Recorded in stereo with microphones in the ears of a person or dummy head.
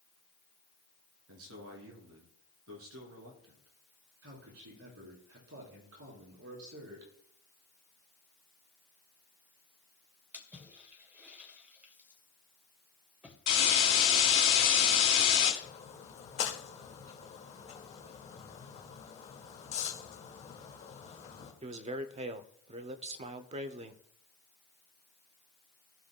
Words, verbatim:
And so I yielded, though still reluctant. How could she ever have thought him common or absurd? He was very pale, but her lips smiled bravely.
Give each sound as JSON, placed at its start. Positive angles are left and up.
{"t": 1.3, "sound": "a man speaking", "side_deg": -70, "distance_m": 2.5}
{"t": 4.2, "sound": "a man speaking", "side_deg": -70, "distance_m": 3.5}
{"t": 10.3, "sound": "a splash", "side_deg": -10, "distance_m": 1.5}
{"t": 13.5, "sound": "a hiss", "side_deg": 30, "distance_m": 3.5}
{"t": 15.6, "sound": "a splash", "side_deg": 30, "distance_m": 1.8}
{"t": 21.6, "sound": "a man speaking", "side_deg": -35, "distance_m": 0.6}